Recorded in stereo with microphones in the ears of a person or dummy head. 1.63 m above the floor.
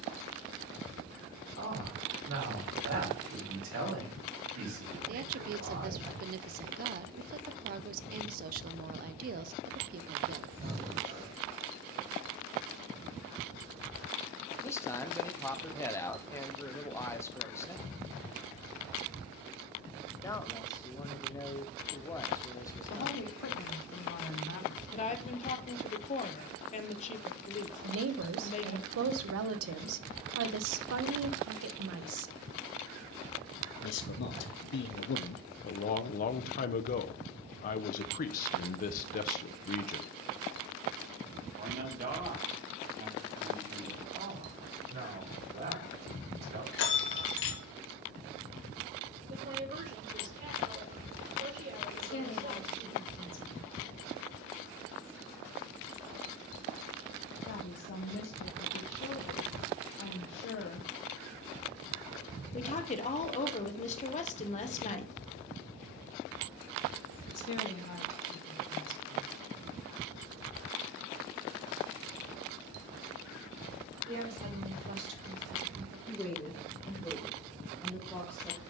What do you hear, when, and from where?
1.6 s a man speaking: 75° right (ahead or behind), 4 m
5.1 s a woman speaking: 50° right (ahead or behind), 0.6 m
10.6 s breathing: 50° right (ahead or behind), 5 m
14.6 s a man speaking: 15° left (ahead or behind), 0.9 m
20.2 s a man speaking: 15° left (ahead or behind), 0.8 m
22.9 s a woman speaking: 60° left (ahead or behind), 1.3 m
24.9 s a woman speaking: 40° left (ahead or behind), 1.1 m
27.8 s a woman speaking: 80° right, 0.9 m
33.8 s a man speaking: 65° left (ahead or behind), 0.6 m
35.6 s a man speaking: 45° left (ahead or behind), 0.7 m
41.5 s a man speaking: 50° right (ahead or behind), 2.5 m
44.1 s a man speaking: 60° right (ahead or behind), 4.5 m
46.7 s a bell: 70° left (ahead or behind), 1.6 m
49.3 s a woman speaking: 50° right (ahead or behind), 4.5 m
51.9 s a woman speaking: 65° left (ahead or behind), 3 m
57.5 s a woman speaking: 65° left (ahead or behind), 1.1 m
62.5 s a woman speaking: 40° left (ahead or behind), 1.3 m
67.3 s a woman speaking: 70° left (ahead or behind), 2.5 m
74.1 s a woman speaking: 60° right (ahead or behind), 4.5 m
76.1 s a woman speaking: 10° left (ahead or behind), 2 m